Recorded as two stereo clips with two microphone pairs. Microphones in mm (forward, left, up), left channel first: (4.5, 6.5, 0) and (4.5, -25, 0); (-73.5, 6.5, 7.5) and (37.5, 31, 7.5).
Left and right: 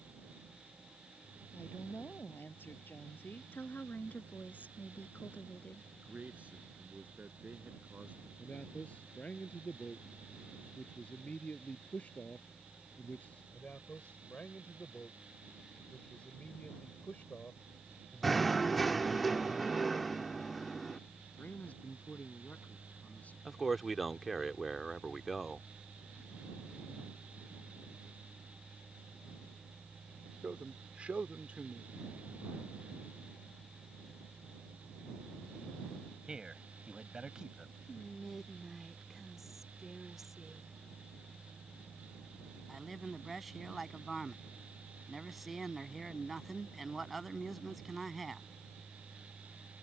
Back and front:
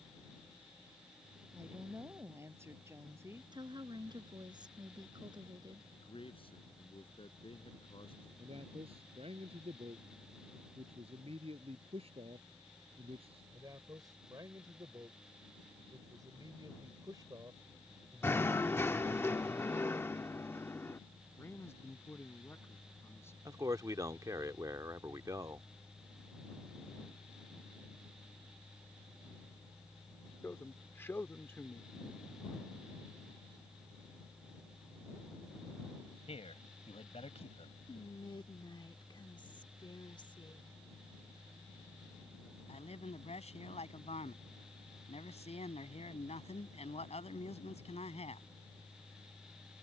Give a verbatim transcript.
I don't know, answered Jonesy. Tell how range of voice may be cultivated. The great symptom was that they had caused... And Athos sprang into the boat, which was immediately pushed off, in which... And Athos sprang into the boat, which was immediately pushed off. Graham has been putting records on his... Of course, we don't carry it wherever we go. Show them, show them to me. Here, you had better keep them. Midnight conspiracy. I live in the brush here like a varmint. Never seeing nor hearing nothing, and what other amusements can I have?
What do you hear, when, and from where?
1.5 s a woman speaking: 80° left
3.5 s a woman speaking: 65° left
5.9 s a man speaking: 130° right
8.4 s a man speaking: 45° left
13.5 s a man speaking: 60° left
18.2 s knocking: 175° left
21.4 s a man speaking: 125° left
23.4 s a man speaking: straight ahead
30.4 s a man speaking: 110° right
36.3 s a man speaking: 155° right
37.9 s whispering: 165° right
42.7 s a man speaking: straight behind